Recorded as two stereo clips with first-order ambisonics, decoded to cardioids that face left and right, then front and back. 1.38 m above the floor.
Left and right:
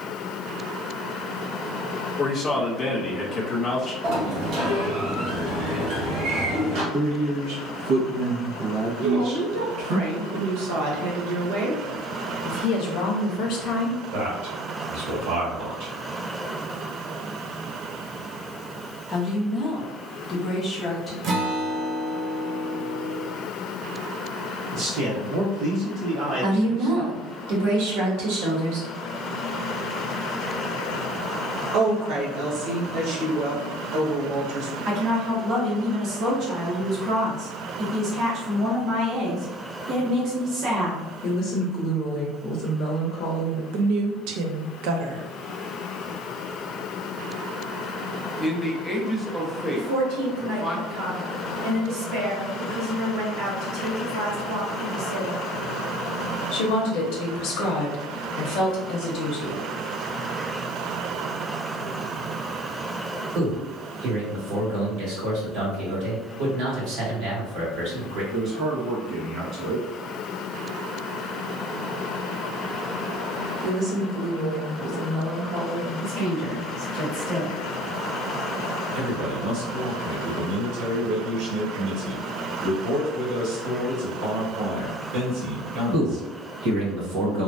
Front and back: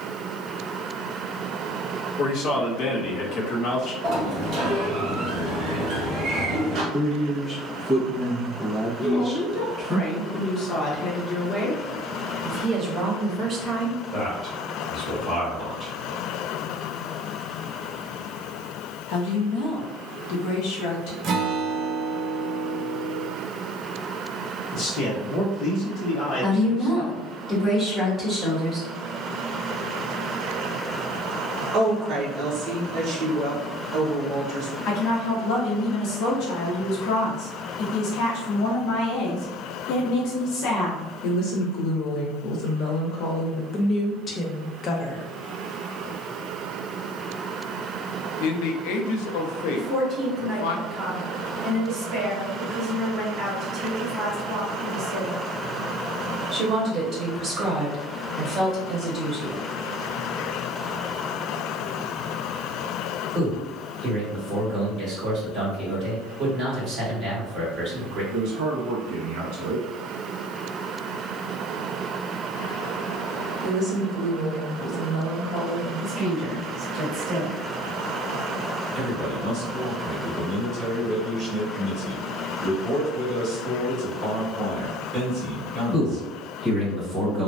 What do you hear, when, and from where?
2.2 s a man speaking: 30° left, 0.9 m
4.0 s a sliding door: 120° right, 1.2 m
6.9 s a man speaking: 85° right, 1.6 m
9.0 s a woman speaking: 60° right, 1.0 m
12.4 s a woman speaking: 120° left, 0.7 m
14.1 s a man speaking: 95° right, 1.6 m
19.1 s a woman speaking: 10° left, 0.7 m
21.2 s a guitar: 140° right, 0.6 m
24.7 s a man speaking: 55° right, 0.7 m
26.4 s a woman speaking: 90° right, 1.2 m
31.7 s a woman speaking: 125° right, 1.1 m
34.9 s a woman speaking: 35° right, 0.7 m
41.2 s a woman speaking: 35° left, 0.7 m
43.7 s a woman speaking: 60° right, 0.6 m
48.4 s a man speaking: straight ahead, 0.5 m
49.8 s a woman speaking: 115° right, 1.3 m
56.5 s a woman speaking: 120° left, 0.7 m
63.4 s a man speaking: 120° right, 1.8 m
68.3 s a man speaking: 150° right, 1.5 m
73.6 s a woman speaking: 130° right, 1.5 m
76.0 s a woman speaking: 120° right, 1.9 m
79.0 s a man speaking: 110° right, 1.9 m
85.9 s a man speaking: 80° right, 1.4 m